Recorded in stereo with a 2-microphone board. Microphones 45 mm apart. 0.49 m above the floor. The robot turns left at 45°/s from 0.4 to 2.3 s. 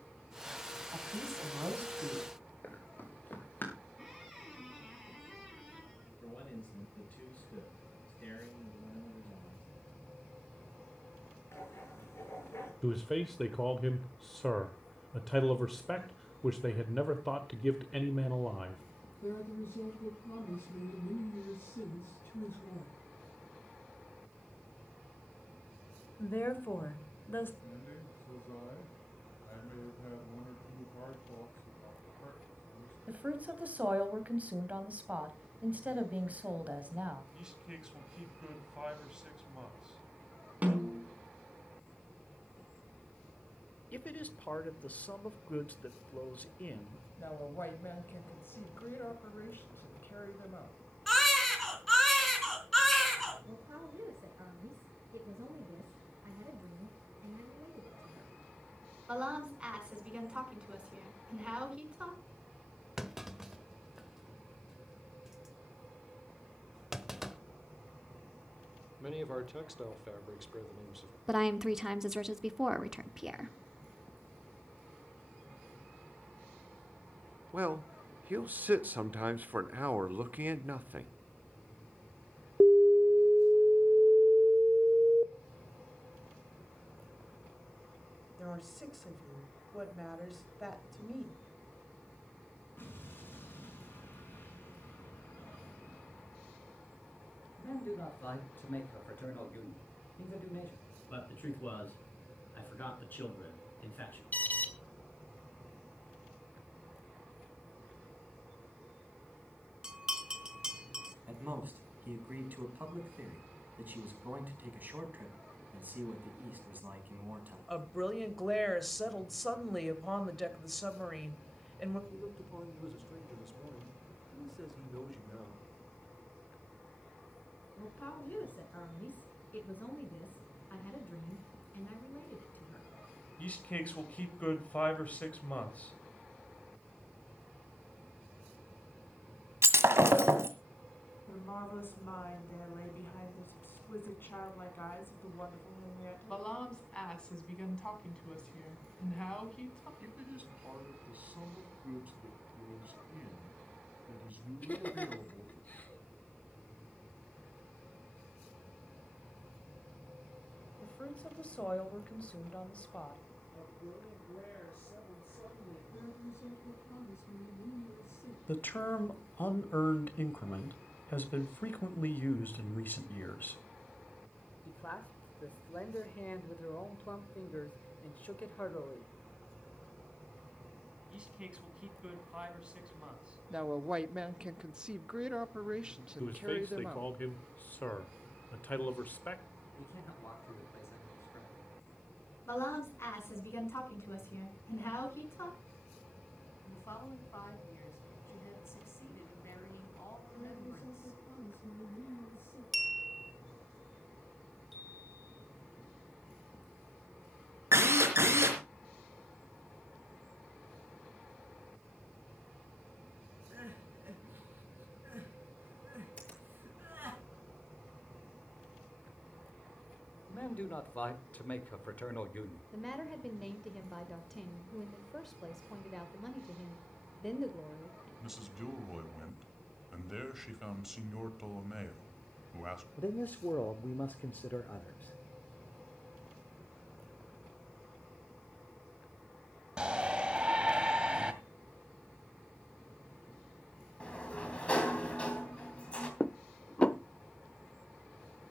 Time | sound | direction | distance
0.9 | a woman speaking | 75° right | 4.5 m
2.6 | running footsteps | 45° left (ahead or behind) | 6 m
4.0 | a squeak | centre (ahead or behind) | 4.5 m
6.2 | a man speaking | 35° left (ahead or behind) | 8.5 m
11.5 | writing | 80° left | 6.5 m
12.8 | a man speaking | centre (ahead or behind) | 1.2 m
19.2 | a woman speaking | 60° left (ahead or behind) | 7 m
26.2 | a woman speaking | 50° left (ahead or behind) | 2.5 m
27.6 | a man speaking | 60° left (ahead or behind) | 7 m
33.1 | a woman speaking | 35° right (ahead or behind) | 2.5 m
37.3 | a man speaking | 15° right (ahead or behind) | 3.5 m
40.6 | a snare drum | 35° right (ahead or behind) | 4.5 m
43.9 | a man speaking | 35° left (ahead or behind) | 1.2 m
47.2 | a woman speaking | 60° left (ahead or behind) | 2.5 m
51.1 | a baby crying | 5° left (ahead or behind) | 4 m
53.5 | a woman speaking | 70° right (ahead or behind) | 5 m
59.1 | a woman speaking | 25° right (ahead or behind) | 5.5 m
63.0 | a clunk | 10° right (ahead or behind) | 0.8 m
69.0 | a man speaking | 5° right (ahead or behind) | 1.7 m
71.3 | a woman speaking | 10° right (ahead or behind) | 1.0 m
77.5 | a man speaking | 40° right (ahead or behind) | 1.0 m
82.6 | an alarm | 25° right (ahead or behind) | 0.6 m
88.4 | a woman speaking | centre (ahead or behind) | 3 m
92.8 | an explosion | 55° left (ahead or behind) | 6 m
97.6 | a man speaking | 50° left (ahead or behind) | 7.5 m
101.1 | a man speaking | 45° left (ahead or behind) | 6 m
104.3 | an alarm | 45° left (ahead or behind) | 2 m
109.8 | a bell | 15° right (ahead or behind) | 1.0 m
111.3 | a man speaking | 45° right (ahead or behind) | 4.5 m
117.7 | a woman speaking | 5° left (ahead or behind) | 2 m
122.1 | a man speaking | centre (ahead or behind) | 1.9 m
127.8 | a woman speaking | 40° left (ahead or behind) | 5.5 m
133.4 | a man speaking | 35° left (ahead or behind) | 2.5 m
139.6 | breaking glass | 80° right | 1.7 m
141.3 | a woman speaking | 50° left (ahead or behind) | 4 m
146.3 | a woman speaking | 20° left (ahead or behind) | 4.5 m
150.0 | a man speaking | 35° right (ahead or behind) | 3.5 m
154.6 | laughter | 40° left (ahead or behind) | 1.6 m
160.8 | a woman speaking | 30° left (ahead or behind) | 2.0 m
163.5 | a woman speaking | 50° left (ahead or behind) | 6.5 m
165.9 | a woman speaking | 80° left | 5.5 m
168.5 | a man speaking | 50° left (ahead or behind) | 2.0 m
174.7 | a man speaking | 35° left (ahead or behind) | 1.6 m
181.1 | a man speaking | 25° right (ahead or behind) | 4 m
183.5 | a woman speaking | 20° right (ahead or behind) | 0.7 m
186.2 | a man speaking | 45° left (ahead or behind) | 1.4 m
189.8 | a man speaking | 75° left (ahead or behind) | 6.5 m
192.5 | a woman speaking | 75° left (ahead or behind) | 5.5 m
196.6 | a woman speaking | 70° left (ahead or behind) | 4.5 m
200.3 | a woman speaking | 55° left (ahead or behind) | 7.5 m
202.7 | a clink | centre (ahead or behind) | 0.9 m
204.7 | a chime | centre (ahead or behind) | 4 m
207.7 | a drill | 80° right | 3.5 m
213.5 | crying | 55° right (ahead or behind) | 4.5 m
216.2 | a finger snap | 35° left (ahead or behind) | 8.5 m
220.3 | a man speaking | 35° left (ahead or behind) | 1.8 m
222.7 | a woman speaking | 5° left (ahead or behind) | 1.5 m
228.2 | a man speaking | 5° right (ahead or behind) | 2.5 m
233.0 | a man speaking | 45° left (ahead or behind) | 1.1 m
239.8 | a shout | 25° right (ahead or behind) | 2.5 m
244.0 | a sliding door | 25° left (ahead or behind) | 3.5 m
246.2 | dishes clattering | 30° left (ahead or behind) | 0.8 m